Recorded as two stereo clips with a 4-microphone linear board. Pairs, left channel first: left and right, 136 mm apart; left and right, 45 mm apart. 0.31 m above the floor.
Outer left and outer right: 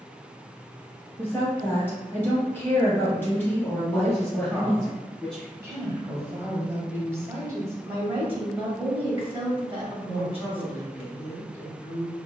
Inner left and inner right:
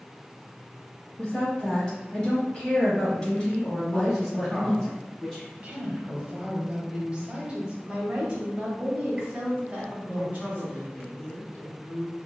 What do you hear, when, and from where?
1.2 s a woman speaking: 15° left (ahead or behind), 2.0 m
3.9 s a man speaking: 5° left (ahead or behind), 1.9 m
5.5 s a woman speaking: 20° right (ahead or behind), 1.5 m
7.8 s a woman speaking: 15° right (ahead or behind), 1.6 m
10.0 s a woman speaking: 25° left (ahead or behind), 1.6 m